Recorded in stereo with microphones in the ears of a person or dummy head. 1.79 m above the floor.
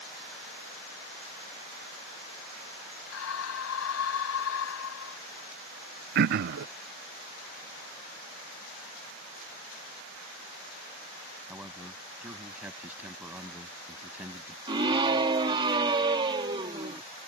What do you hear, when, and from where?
3.1 s a scream: 85° left
6.2 s throat clearing: 55° right (ahead or behind)
11.5 s a man speaking: 5° right (ahead or behind)
14.7 s a scream: 30° right (ahead or behind)